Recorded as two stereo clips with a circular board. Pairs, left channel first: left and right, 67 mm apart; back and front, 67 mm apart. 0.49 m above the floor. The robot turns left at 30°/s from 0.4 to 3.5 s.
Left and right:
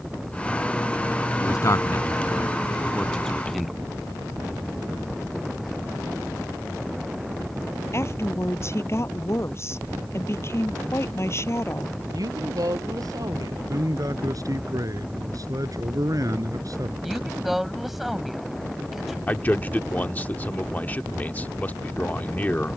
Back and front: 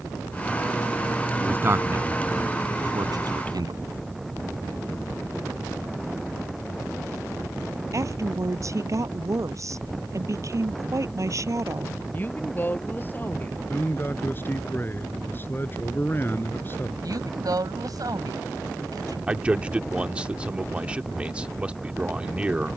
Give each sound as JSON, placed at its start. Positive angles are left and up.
{"t": 1.4, "sound": "a man speaking", "azimuth_deg": 60}
{"t": 7.9, "sound": "a woman speaking", "azimuth_deg": 40}
{"t": 12.1, "sound": "a woman speaking", "azimuth_deg": -115}
{"t": 13.7, "sound": "a man speaking", "azimuth_deg": -120}
{"t": 17.0, "sound": "a woman speaking", "azimuth_deg": 0}
{"t": 19.3, "sound": "a man speaking", "azimuth_deg": 55}